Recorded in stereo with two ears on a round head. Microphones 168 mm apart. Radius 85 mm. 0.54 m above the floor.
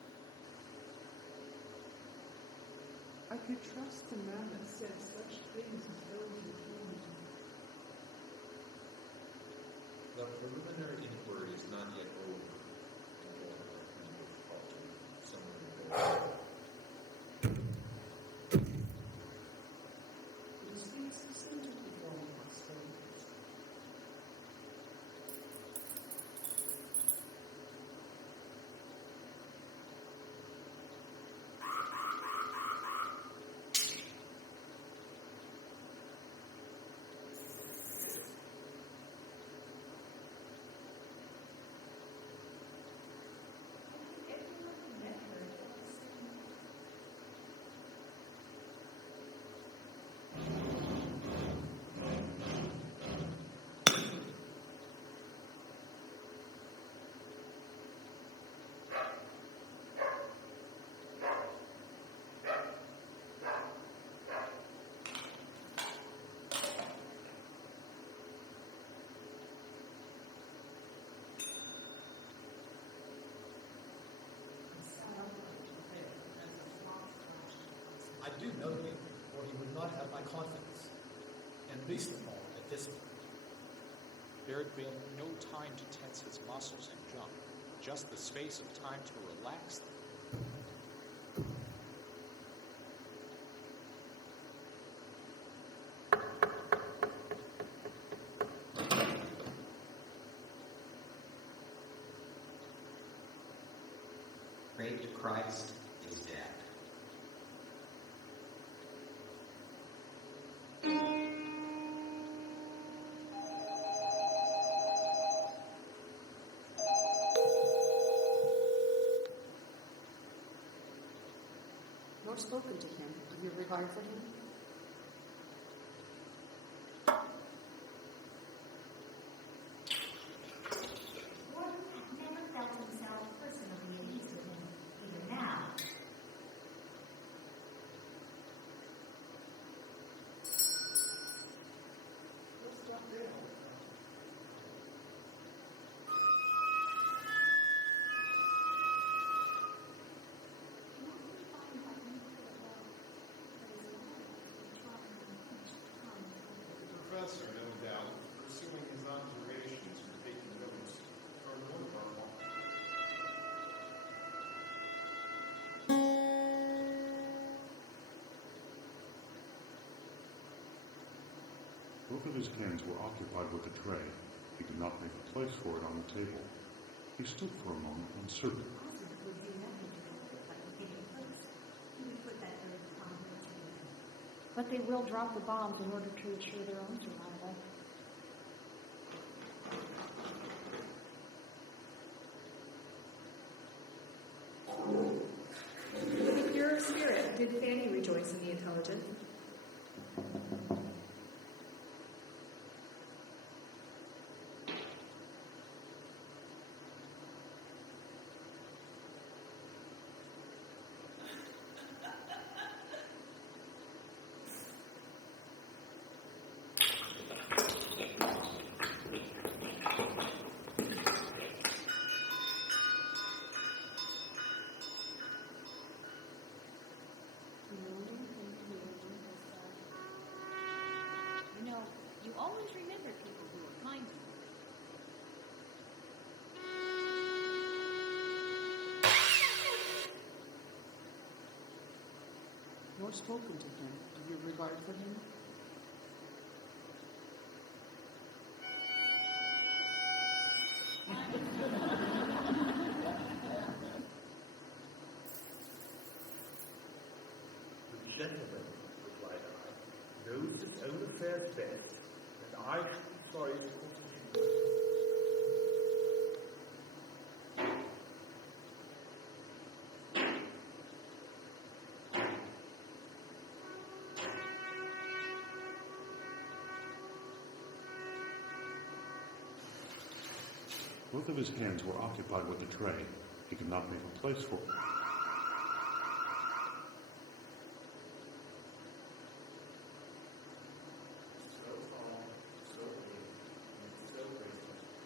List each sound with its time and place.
3.3 s a woman speaking: 5° right (ahead or behind), 0.7 m
10.1 s a man speaking: 30° right (ahead or behind), 2.5 m
15.9 s breathing: 10° left (ahead or behind), 3 m
17.4 s a thud: 55° right (ahead or behind), 0.5 m
20.6 s a woman speaking: 25° right (ahead or behind), 2.5 m
25.3 s keys jangling: 60° right (ahead or behind), 1.1 m
31.6 s an alarm: 10° left (ahead or behind), 1.9 m
33.7 s frying: 5° right (ahead or behind), 5 m
37.3 s a zipper: 15° left (ahead or behind), 5 m
43.9 s a woman speaking: 55° left (ahead or behind), 3 m
50.3 s a drill: 70° right (ahead or behind), 7 m
53.9 s breaking glass: 5° right (ahead or behind), 1.3 m
58.9 s a dog barking: 90° right, 3.5 m
65.0 s crushing: 70° right (ahead or behind), 2.5 m
71.4 s a bell: 60° left (ahead or behind), 2.5 m
74.7 s a woman speaking: 70° right (ahead or behind), 3.5 m
78.2 s a man speaking: centre (ahead or behind), 2.5 m
84.5 s a man speaking: 5° right (ahead or behind), 0.7 m
90.3 s a thud: 20° right (ahead or behind), 0.5 m
96.1 s knocking: 50° right (ahead or behind), 0.6 m
98.7 s a rattle: 25° right (ahead or behind), 1.1 m
104.8 s a man speaking: 5° right (ahead or behind), 3.5 m
110.8 s a piano: 65° right (ahead or behind), 7.5 m
113.3 s a phone ringing: 35° left (ahead or behind), 3.5 m
117.3 s a phone ringing: 60° right (ahead or behind), 0.5 m
122.2 s a woman speaking: 20° right (ahead or behind), 1.3 m
127.1 s a cupboard door: 70° right (ahead or behind), 0.5 m
129.9 s chewing: 5° right (ahead or behind), 5.5 m
131.5 s a woman speaking: 15° left (ahead or behind), 5 m
135.8 s tapping: 50° left (ahead or behind), 3 m
140.4 s a doorbell: 45° left (ahead or behind), 3 m
142.6 s a man speaking: 75° right (ahead or behind), 7 m
146.1 s a flute: 35° right (ahead or behind), 7.5 m
150.9 s a woman speaking: 5° right (ahead or behind), 4 m
156.7 s a man speaking: 50° left (ahead or behind), 2.5 m
162.4 s a trumpet: 70° right (ahead or behind), 3.5 m
165.9 s a guitar: 70° left (ahead or behind), 1.4 m
172.1 s a man speaking: 30° right (ahead or behind), 0.9 m
178.8 s a woman speaking: 15° right (ahead or behind), 4 m
184.6 s a woman speaking: 10° left (ahead or behind), 0.9 m
189.1 s running footsteps: 80° right, 5.5 m; by 190.8 s 60° right (ahead or behind), 6 m
194.7 s a toilet flushing: 55° right (ahead or behind), 4.5 m
196.2 s a woman speaking: 55° left (ahead or behind), 1.8 m
200.0 s knocking: 15° left (ahead or behind), 1.0 m
204.7 s a pop: 65° right (ahead or behind), 2 m
211.2 s a giggle: 35° right (ahead or behind), 2.0 m
216.8 s chewing: 10° left (ahead or behind), 1.9 m
221.9 s a doorbell: 35° right (ahead or behind), 3 m
227.7 s a woman speaking: 20° right (ahead or behind), 1.2 m
229.9 s a trumpet: 60° right (ahead or behind), 0.5 m
231.5 s a woman speaking: 30° right (ahead or behind), 0.7 m
236.6 s a violin: 65° left (ahead or behind), 0.7 m
239.0 s sawing: 65° right (ahead or behind), 0.6 m
243.0 s a woman speaking: 25° left (ahead or behind), 0.7 m
248.6 s a violin: 20° left (ahead or behind), 3.5 m
251.1 s laughter: 25° left (ahead or behind), 0.7 m
255.2 s keys jangling: 50° right (ahead or behind), 6 m
257.9 s a man speaking: 10° right (ahead or behind), 2.5 m
264.3 s a phone ringing: 60° right (ahead or behind), 0.8 m
267.6 s hammering: 30° right (ahead or behind), 5.5 m
273.6 s a trumpet: 65° right (ahead or behind), 5.5 m
279.6 s crumpling: 35° right (ahead or behind), 7 m
281.1 s a man speaking: 30° right (ahead or behind), 0.8 m
284.7 s an alarm: 45° right (ahead or behind), 2.5 m
291.3 s a man speaking: 60° right (ahead or behind), 6.5 m